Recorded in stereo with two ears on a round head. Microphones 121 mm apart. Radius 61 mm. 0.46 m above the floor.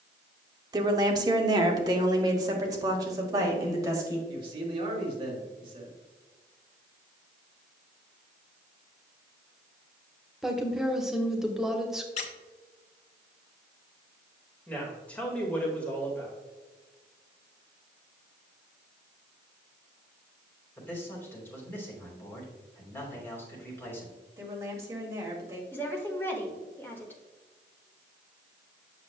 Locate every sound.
0.7 s a woman speaking: 30° right (ahead or behind), 0.9 m; by 4.2 s 25° right (ahead or behind), 2 m
4.3 s a man speaking: 40° right (ahead or behind), 2 m
10.4 s a woman speaking: 5° right (ahead or behind), 0.9 m
12.2 s a squeak: 55° left (ahead or behind), 0.9 m
14.7 s a woman speaking: 10° left (ahead or behind), 1.7 m
20.8 s a man speaking: 15° left (ahead or behind), 3 m
24.4 s a woman speaking: 25° right (ahead or behind), 2 m
25.7 s a woman speaking: 15° left (ahead or behind), 1.5 m